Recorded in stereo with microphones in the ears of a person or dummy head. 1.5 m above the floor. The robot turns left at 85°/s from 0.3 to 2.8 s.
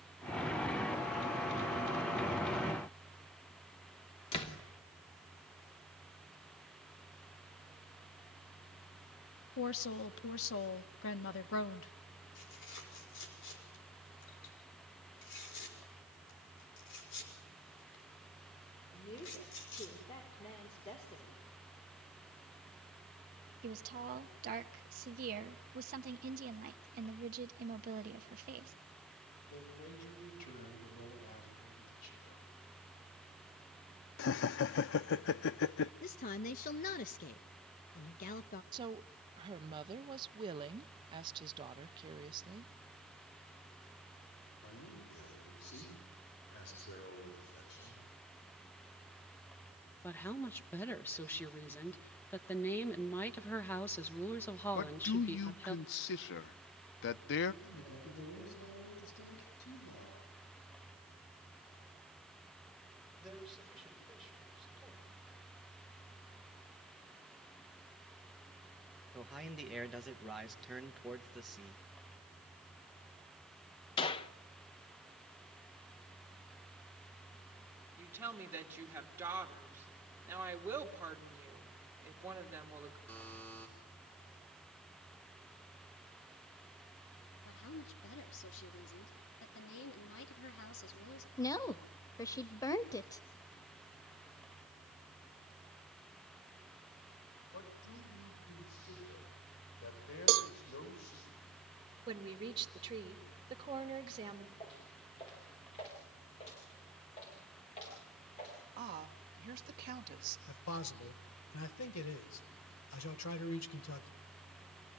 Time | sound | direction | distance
4.3 | a door slam | 30° left (ahead or behind) | 3 m
9.6 | a woman speaking | 70° left (ahead or behind) | 1.2 m
12.3 | tearing paper | 70° left (ahead or behind) | 5.5 m
18.9 | a woman speaking | 30° left (ahead or behind) | 4.5 m
23.6 | a woman speaking | 50° right (ahead or behind) | 1.2 m
29.5 | a man speaking | 50° left (ahead or behind) | 8 m
34.2 | laughter | 65° left (ahead or behind) | 0.6 m
36.0 | a woman speaking | 45° left (ahead or behind) | 0.7 m
38.7 | a woman speaking | 30° right (ahead or behind) | 0.7 m
44.6 | a man speaking | 65° left (ahead or behind) | 6.5 m
50.0 | a woman speaking | 10° left (ahead or behind) | 1.4 m
54.8 | a man speaking | 60° left (ahead or behind) | 0.6 m
57.6 | a man speaking | 85° left | 9.5 m
63.2 | a man speaking | 5° right (ahead or behind) | 8 m
69.1 | a man speaking | centre (ahead or behind) | 1.6 m
74.0 | a gunshot | 25° left (ahead or behind) | 0.9 m
78.0 | a woman speaking | 15° right (ahead or behind) | 3.5 m
83.1 | a buzzer | 10° left (ahead or behind) | 5.5 m
87.5 | a woman speaking | 70° left (ahead or behind) | 2.5 m
91.4 | a woman speaking | 15° left (ahead or behind) | 0.6 m
97.5 | a man speaking | 80° left | 5.5 m
100.3 | a cowbell | 75° right (ahead or behind) | 0.7 m
102.1 | a woman speaking | 25° right (ahead or behind) | 3 m
104.6 | footsteps | 30° left (ahead or behind) | 7 m
108.8 | a woman speaking | 55° right (ahead or behind) | 2 m
110.5 | a man speaking | 80° left | 1.9 m